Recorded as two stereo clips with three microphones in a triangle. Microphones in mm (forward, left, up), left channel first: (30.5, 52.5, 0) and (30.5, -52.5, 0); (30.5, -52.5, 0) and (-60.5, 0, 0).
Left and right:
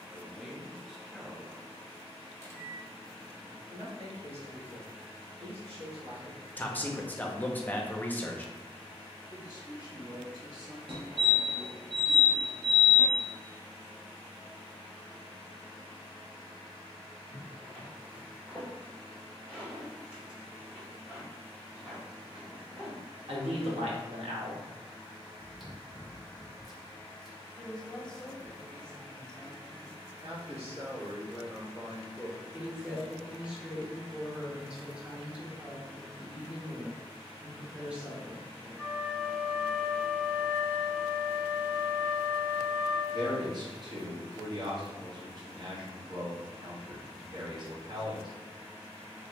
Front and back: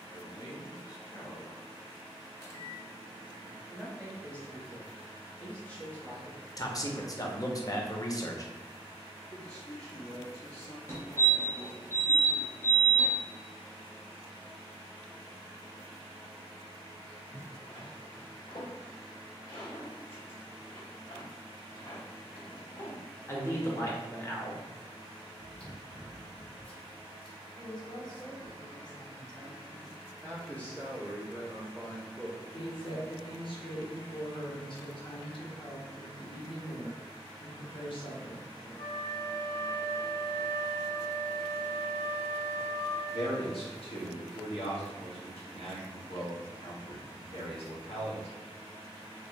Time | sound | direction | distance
0.1 | a man speaking | 10° right | 0.8 m
2.4 | a microwave | 25° left | 0.7 m
3.7 | a man speaking | 105° right | 1.6 m
6.6 | a man speaking | 20° left | 0.7 m
9.3 | a man speaking | 35° right | 1.8 m
10.9 | a fire alarm | 85° right | 1.5 m
17.3 | a zipper | 10° right | 1.5 m
23.3 | a man speaking | 95° right | 1.1 m
25.4 | chewing | straight ahead | 1.1 m
27.6 | a woman speaking | 10° left | 1.1 m
30.2 | a man speaking | 105° right | 1.6 m
32.5 | a woman speaking | 15° right | 1.0 m
38.8 | a flute | 20° right | 1.0 m
43.1 | a man speaking | 45° right | 1.2 m